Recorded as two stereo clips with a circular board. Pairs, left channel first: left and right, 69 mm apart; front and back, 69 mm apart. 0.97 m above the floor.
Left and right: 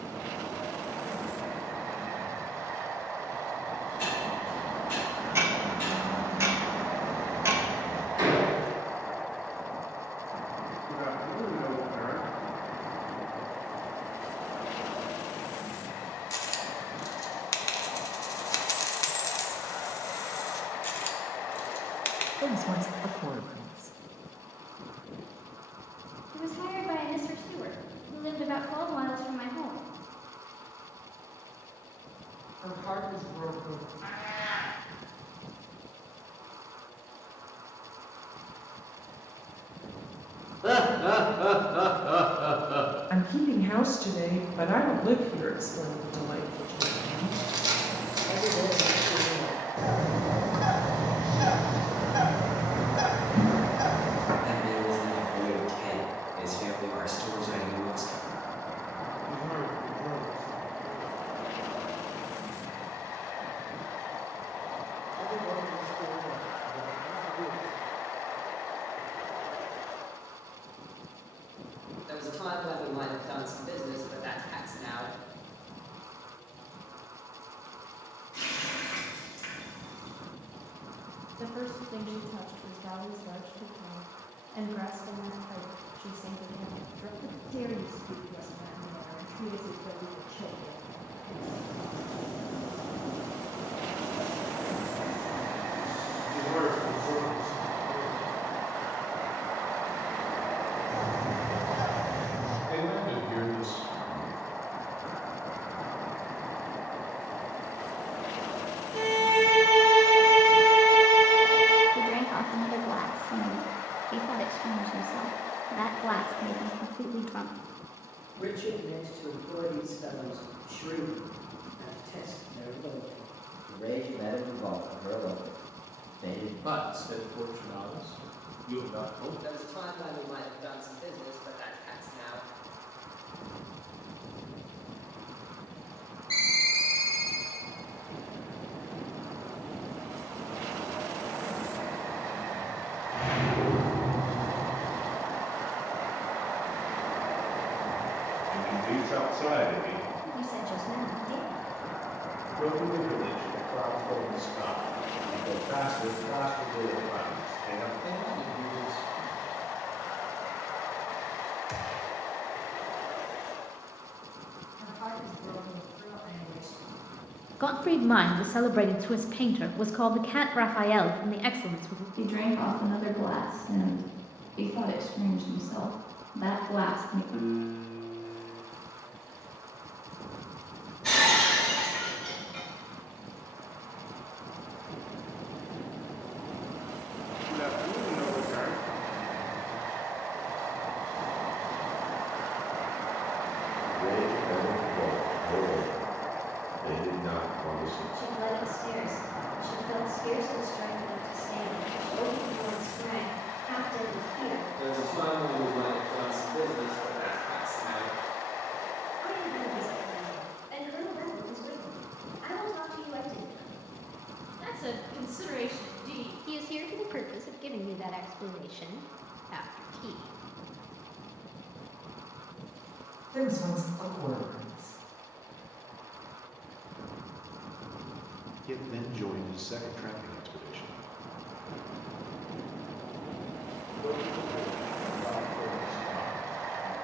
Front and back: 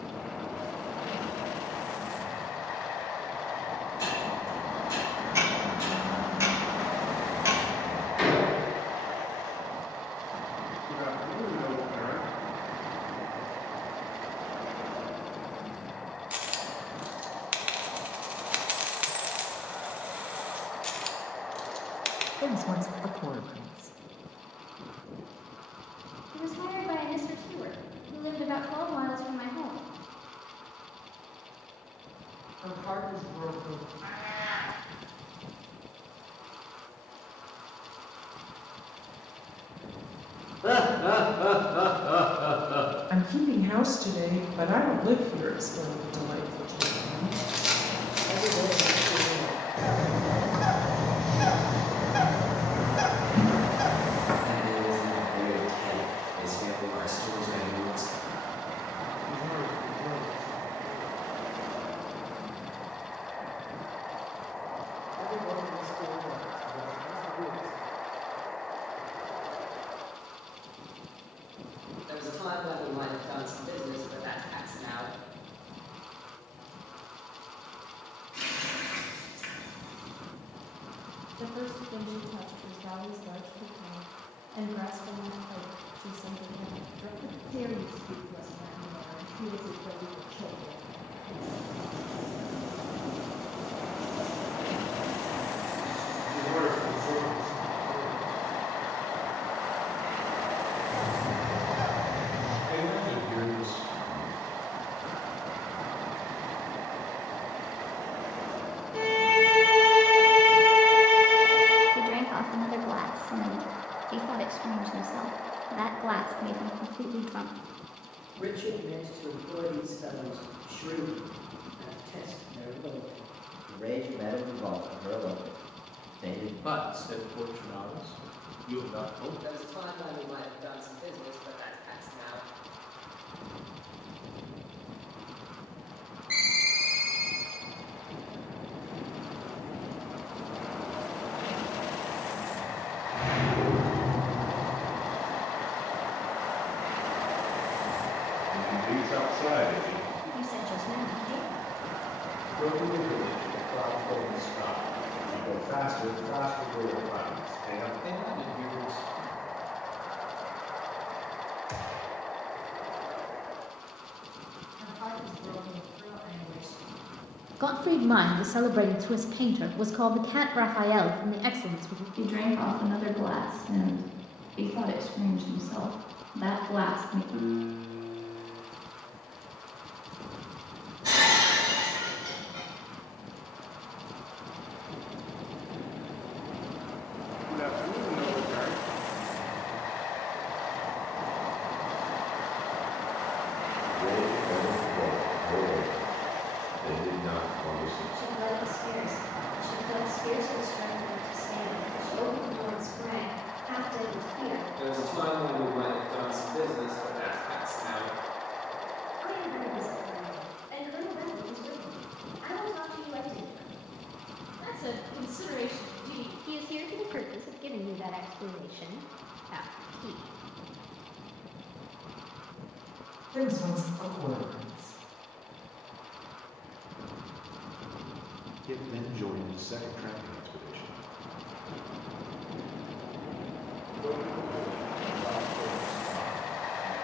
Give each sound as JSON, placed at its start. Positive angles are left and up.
{"t": 3.9, "sound": "ticking", "azimuth_deg": 30, "distance_m": 3.5}
{"t": 5.2, "sound": "ticking", "azimuth_deg": -135, "distance_m": 0.6}
{"t": 8.2, "sound": "a door slam", "azimuth_deg": -100, "distance_m": 1.9}
{"t": 10.9, "sound": "a man speaking", "azimuth_deg": 55, "distance_m": 1.5}
{"t": 16.3, "sound": "a dropped coin", "azimuth_deg": 115, "distance_m": 0.5}
{"t": 20.8, "sound": "a dropped coin", "azimuth_deg": 70, "distance_m": 0.6}
{"t": 22.4, "sound": "a woman speaking", "azimuth_deg": -50, "distance_m": 0.5}
{"t": 26.3, "sound": "a woman speaking", "azimuth_deg": 35, "distance_m": 1.1}
{"t": 32.6, "sound": "a woman speaking", "azimuth_deg": 30, "distance_m": 2.5}
{"t": 34.0, "sound": "a cat meowing", "azimuth_deg": 135, "distance_m": 2.0}
{"t": 40.6, "sound": "laughter", "azimuth_deg": -10, "distance_m": 0.9}
{"t": 43.1, "sound": "a woman speaking", "azimuth_deg": 145, "distance_m": 1.0}
{"t": 46.8, "sound": "crumpling", "azimuth_deg": -100, "distance_m": 0.8}
{"t": 48.3, "sound": "a man speaking", "azimuth_deg": 40, "distance_m": 1.3}
{"t": 49.8, "sound": "a bird", "azimuth_deg": -85, "distance_m": 0.8}
{"t": 54.4, "sound": "a man speaking", "azimuth_deg": -175, "distance_m": 2.5}
{"t": 59.2, "sound": "a man speaking", "azimuth_deg": 155, "distance_m": 0.6}
{"t": 65.2, "sound": "a man speaking", "azimuth_deg": 40, "distance_m": 1.3}
{"t": 72.1, "sound": "a man speaking", "azimuth_deg": 180, "distance_m": 3.0}
{"t": 78.3, "sound": "a running tap", "azimuth_deg": 75, "distance_m": 2.5}
{"t": 81.4, "sound": "a woman speaking", "azimuth_deg": -150, "distance_m": 1.0}
{"t": 87.2, "sound": "a woman speaking", "azimuth_deg": 70, "distance_m": 3.0}
{"t": 91.4, "sound": "boiling", "azimuth_deg": 85, "distance_m": 1.0}
{"t": 96.2, "sound": "a man speaking", "azimuth_deg": -170, "distance_m": 1.5}
{"t": 100.9, "sound": "a bird", "azimuth_deg": -95, "distance_m": 0.8}
{"t": 102.7, "sound": "a man speaking", "azimuth_deg": 55, "distance_m": 3.0}
{"t": 108.9, "sound": "a violin", "azimuth_deg": -115, "distance_m": 0.9}
{"t": 112.0, "sound": "a woman speaking", "azimuth_deg": 125, "distance_m": 0.5}
{"t": 118.4, "sound": "a man speaking", "azimuth_deg": 105, "distance_m": 2.0}
{"t": 123.7, "sound": "a man speaking", "azimuth_deg": 100, "distance_m": 1.3}
{"t": 126.6, "sound": "a man speaking", "azimuth_deg": -75, "distance_m": 1.2}
{"t": 129.4, "sound": "a man speaking", "azimuth_deg": 160, "distance_m": 1.9}
{"t": 136.3, "sound": "a ringtone", "azimuth_deg": 110, "distance_m": 1.7}
{"t": 143.1, "sound": "a whoosh", "azimuth_deg": 45, "distance_m": 1.5}
{"t": 148.5, "sound": "a man speaking", "azimuth_deg": -155, "distance_m": 3.0}
{"t": 150.2, "sound": "a woman speaking", "azimuth_deg": 80, "distance_m": 1.3}
{"t": 152.5, "sound": "a man speaking", "azimuth_deg": -5, "distance_m": 1.9}
{"t": 158.0, "sound": "a man speaking", "azimuth_deg": 65, "distance_m": 1.3}
{"t": 161.7, "sound": "a gunshot", "azimuth_deg": -175, "distance_m": 0.8}
{"t": 164.8, "sound": "a woman speaking", "azimuth_deg": 110, "distance_m": 3.0}
{"t": 167.6, "sound": "a woman speaking", "azimuth_deg": 160, "distance_m": 0.5}
{"t": 172.2, "sound": "a woman speaking", "azimuth_deg": 75, "distance_m": 2.0}
{"t": 177.3, "sound": "a piano", "azimuth_deg": 155, "distance_m": 1.1}
{"t": 181.0, "sound": "breaking glass", "azimuth_deg": 175, "distance_m": 2.0}
{"t": 187.5, "sound": "a man speaking", "azimuth_deg": -5, "distance_m": 0.8}
{"t": 193.9, "sound": "a man speaking", "azimuth_deg": 55, "distance_m": 2.5}
{"t": 198.1, "sound": "a woman speaking", "azimuth_deg": 140, "distance_m": 2.0}
{"t": 204.8, "sound": "a man speaking", "azimuth_deg": -100, "distance_m": 2.0}
{"t": 209.2, "sound": "a woman speaking", "azimuth_deg": 50, "distance_m": 3.0}
{"t": 214.6, "sound": "a woman speaking", "azimuth_deg": 0, "distance_m": 0.9}
{"t": 216.5, "sound": "a woman speaking", "azimuth_deg": 160, "distance_m": 0.6}
{"t": 223.3, "sound": "a woman speaking", "azimuth_deg": -155, "distance_m": 3.0}
{"t": 228.7, "sound": "a man speaking", "azimuth_deg": 170, "distance_m": 0.9}
{"t": 233.9, "sound": "a man speaking", "azimuth_deg": 95, "distance_m": 3.0}